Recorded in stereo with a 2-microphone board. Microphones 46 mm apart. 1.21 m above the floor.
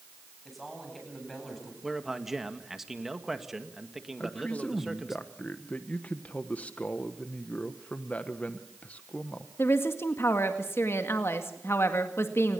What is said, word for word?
It's all in getting the Bellers to... Whereupon Jem, asking no question and thinking but little of the circumstances... Doctor, that you could tell the skull of the Negro from that of an Esquimalt. The resisting power of the Syrian allies, however, was being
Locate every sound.
0.5 s a man speaking: centre (ahead or behind), 9.5 m
1.8 s a man speaking: 10° right (ahead or behind), 2.0 m
4.2 s a man speaking: 35° left (ahead or behind), 1.0 m
9.6 s a woman speaking: 65° left (ahead or behind), 2.0 m